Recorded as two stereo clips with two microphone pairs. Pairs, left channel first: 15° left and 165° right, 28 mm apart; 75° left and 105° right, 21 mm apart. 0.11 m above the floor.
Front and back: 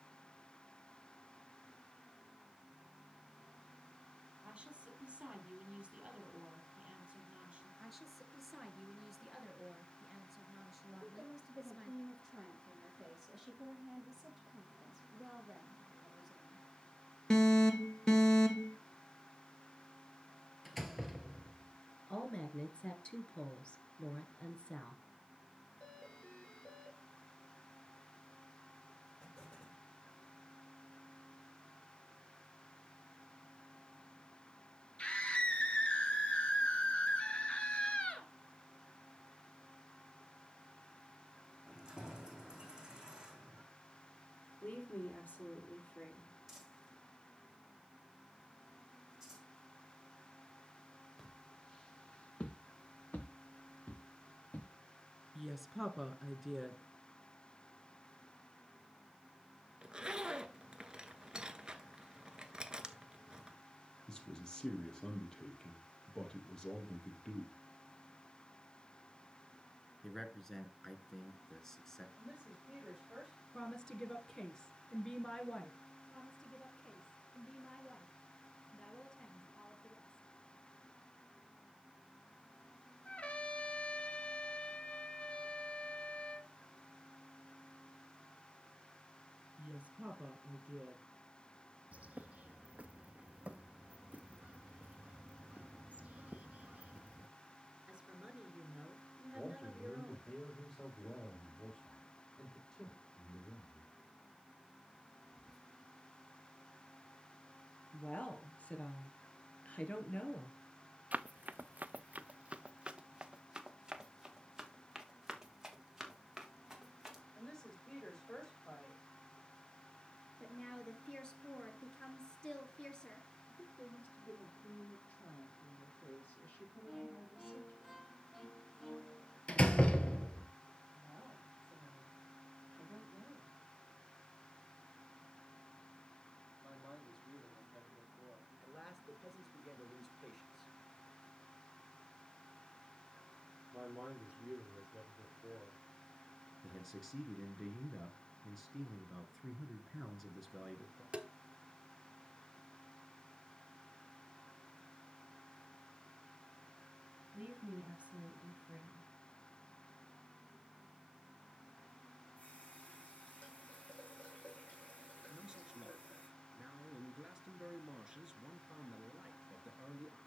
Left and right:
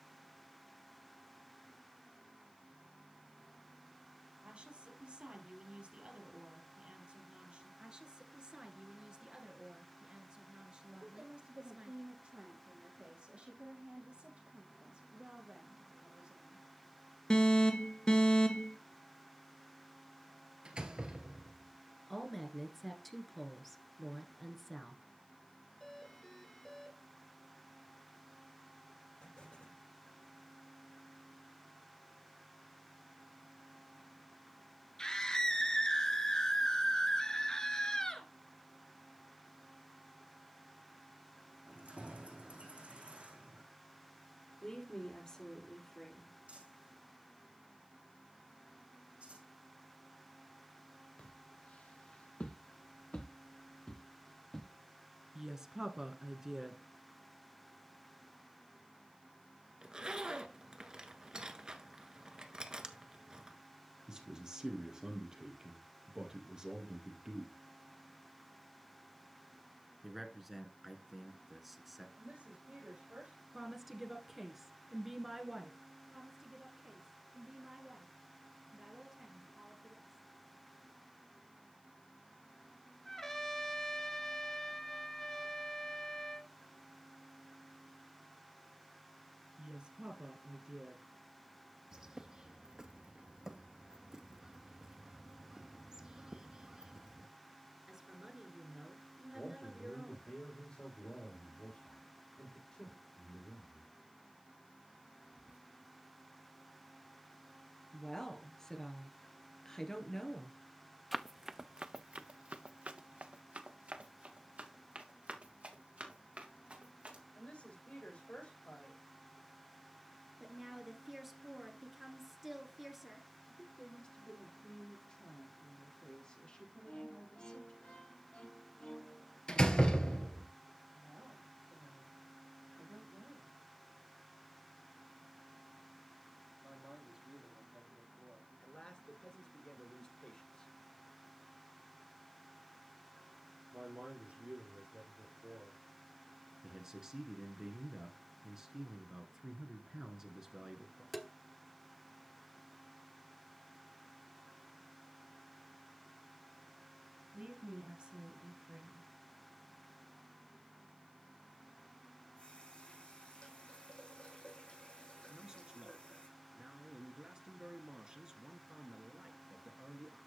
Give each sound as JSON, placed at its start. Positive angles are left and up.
{"t": 4.4, "sound": "a woman speaking", "azimuth_deg": -125, "distance_m": 3.5}
{"t": 7.8, "sound": "a woman speaking", "azimuth_deg": -80, "distance_m": 1.7}
{"t": 10.9, "sound": "a woman speaking", "azimuth_deg": -80, "distance_m": 4.0}
{"t": 17.3, "sound": "an alarm", "azimuth_deg": 70, "distance_m": 1.7}
{"t": 20.6, "sound": "a door slam", "azimuth_deg": -80, "distance_m": 1.4}
{"t": 22.1, "sound": "a woman speaking", "azimuth_deg": -5, "distance_m": 1.6}
{"t": 25.8, "sound": "a doorbell", "azimuth_deg": 10, "distance_m": 2.0}
{"t": 29.2, "sound": "an explosion", "azimuth_deg": 55, "distance_m": 5.0}
{"t": 35.0, "sound": "a scream", "azimuth_deg": 35, "distance_m": 1.4}
{"t": 41.7, "sound": "keys jangling", "azimuth_deg": -105, "distance_m": 3.5}
{"t": 44.6, "sound": "a woman speaking", "azimuth_deg": 20, "distance_m": 4.0}
{"t": 46.5, "sound": "crumpling", "azimuth_deg": -90, "distance_m": 6.5}
{"t": 51.2, "sound": "footsteps", "azimuth_deg": 85, "distance_m": 3.0}
{"t": 55.4, "sound": "a woman speaking", "azimuth_deg": -90, "distance_m": 1.1}
{"t": 59.8, "sound": "a zipper", "azimuth_deg": -130, "distance_m": 1.0}
{"t": 64.1, "sound": "a man speaking", "azimuth_deg": -50, "distance_m": 2.5}
{"t": 70.0, "sound": "a man speaking", "azimuth_deg": -25, "distance_m": 1.2}
{"t": 72.2, "sound": "a woman speaking", "azimuth_deg": -95, "distance_m": 5.5}
{"t": 73.5, "sound": "a woman speaking", "azimuth_deg": -30, "distance_m": 1.5}
{"t": 76.1, "sound": "a woman speaking", "azimuth_deg": -50, "distance_m": 2.5}
{"t": 83.0, "sound": "a trumpet", "azimuth_deg": 10, "distance_m": 1.0}
{"t": 89.6, "sound": "a woman speaking", "azimuth_deg": -140, "distance_m": 2.5}
{"t": 91.9, "sound": "a bird", "azimuth_deg": -165, "distance_m": 0.8}
{"t": 97.9, "sound": "a woman speaking", "azimuth_deg": -160, "distance_m": 1.5}
{"t": 99.3, "sound": "a man speaking", "azimuth_deg": 80, "distance_m": 3.0}
{"t": 105.3, "sound": "whispering", "azimuth_deg": -85, "distance_m": 4.5}
{"t": 107.9, "sound": "a woman speaking", "azimuth_deg": 15, "distance_m": 1.7}
{"t": 111.1, "sound": "running footsteps", "azimuth_deg": 165, "distance_m": 0.6}
{"t": 117.3, "sound": "a woman speaking", "azimuth_deg": 75, "distance_m": 5.5}
{"t": 120.4, "sound": "a woman speaking", "azimuth_deg": -30, "distance_m": 2.0}
{"t": 123.5, "sound": "a woman speaking", "azimuth_deg": 30, "distance_m": 4.0}
{"t": 126.8, "sound": "a violin", "azimuth_deg": 95, "distance_m": 2.5}
{"t": 129.5, "sound": "a door slam", "azimuth_deg": 45, "distance_m": 1.3}
{"t": 130.9, "sound": "a woman speaking", "azimuth_deg": -90, "distance_m": 5.0}
{"t": 136.6, "sound": "a man speaking", "azimuth_deg": -55, "distance_m": 4.0}
{"t": 138.6, "sound": "a man speaking", "azimuth_deg": 100, "distance_m": 2.0}
{"t": 143.7, "sound": "a man speaking", "azimuth_deg": -120, "distance_m": 5.0}
{"t": 146.6, "sound": "a man speaking", "azimuth_deg": -65, "distance_m": 1.2}
{"t": 151.1, "sound": "tapping", "azimuth_deg": 155, "distance_m": 1.0}
{"t": 157.3, "sound": "a woman speaking", "azimuth_deg": -135, "distance_m": 2.0}
{"t": 162.4, "sound": "a running tap", "azimuth_deg": 40, "distance_m": 3.5}
{"t": 165.3, "sound": "a man speaking", "azimuth_deg": -120, "distance_m": 1.5}